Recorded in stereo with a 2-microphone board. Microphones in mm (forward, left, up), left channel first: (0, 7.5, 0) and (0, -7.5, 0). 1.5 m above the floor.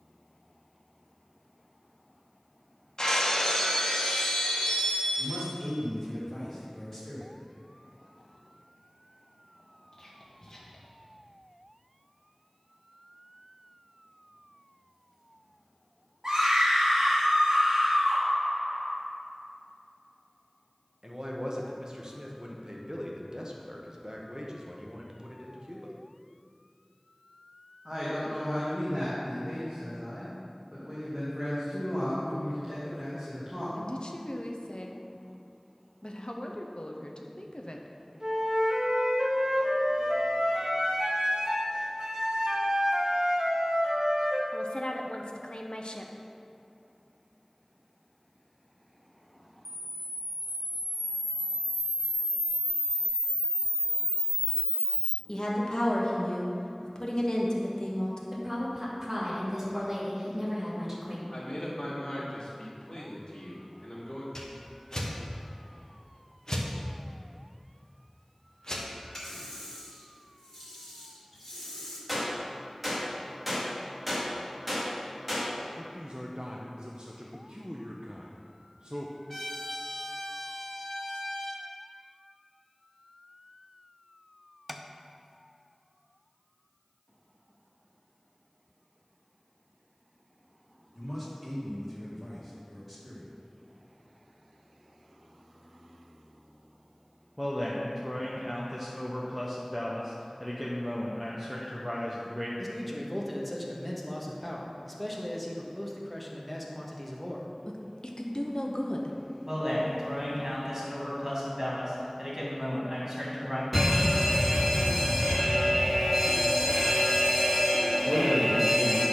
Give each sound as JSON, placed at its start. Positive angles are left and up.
{"t": 3.0, "sound": "breaking glass", "side_deg": 40, "distance_m": 1.1}
{"t": 5.2, "sound": "a man speaking", "side_deg": 30, "distance_m": 2.5}
{"t": 9.9, "sound": "whispering", "side_deg": 30, "distance_m": 1.5}
{"t": 16.2, "sound": "a scream", "side_deg": -45, "distance_m": 1.5}
{"t": 21.0, "sound": "a man speaking", "side_deg": -40, "distance_m": 1.1}
{"t": 27.9, "sound": "a man speaking", "side_deg": -20, "distance_m": 2.0}
{"t": 33.8, "sound": "a woman speaking", "side_deg": 80, "distance_m": 0.8}
{"t": 38.2, "sound": "a flute", "side_deg": -60, "distance_m": 1.2}
{"t": 44.5, "sound": "a woman speaking", "side_deg": 90, "distance_m": 0.8}
{"t": 49.6, "sound": "a camera shutter", "side_deg": 20, "distance_m": 0.5}
{"t": 55.3, "sound": "a woman speaking", "side_deg": 50, "distance_m": 1.3}
{"t": 58.3, "sound": "a woman speaking", "side_deg": -25, "distance_m": 2.5}
{"t": 61.3, "sound": "a man speaking", "side_deg": 50, "distance_m": 2.5}
{"t": 64.3, "sound": "a whoosh", "side_deg": 45, "distance_m": 1.1}
{"t": 69.1, "sound": "a running tap", "side_deg": 20, "distance_m": 2.5}
{"t": 72.1, "sound": "a gunshot", "side_deg": -10, "distance_m": 1.7}
{"t": 75.8, "sound": "a man speaking", "side_deg": -70, "distance_m": 0.7}
{"t": 79.3, "sound": "a trumpet", "side_deg": 15, "distance_m": 1.8}
{"t": 84.7, "sound": "tapping", "side_deg": -5, "distance_m": 0.5}
{"t": 90.9, "sound": "a man speaking", "side_deg": -5, "distance_m": 3.0}
{"t": 97.4, "sound": "a man speaking", "side_deg": 0, "distance_m": 0.8}
{"t": 102.6, "sound": "a man speaking", "side_deg": 0, "distance_m": 1.2}
{"t": 107.7, "sound": "a woman speaking", "side_deg": 50, "distance_m": 0.9}
{"t": 109.5, "sound": "a man speaking", "side_deg": -25, "distance_m": 2.5}
{"t": 113.7, "sound": "an alarm", "side_deg": 0, "distance_m": 3.0}
{"t": 118.0, "sound": "a man speaking", "side_deg": 15, "distance_m": 1.5}